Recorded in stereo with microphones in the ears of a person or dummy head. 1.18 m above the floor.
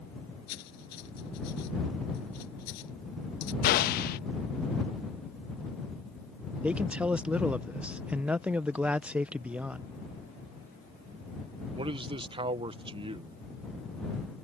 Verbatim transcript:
They can tell us little of this, and nothing of the glad safety beyond. What is this cow worth to you?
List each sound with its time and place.
0.5 s writing: 90° left
3.6 s a gunshot: 50° left (ahead or behind)
6.6 s a man speaking: centre (ahead or behind)
11.8 s a man speaking: 20° right (ahead or behind)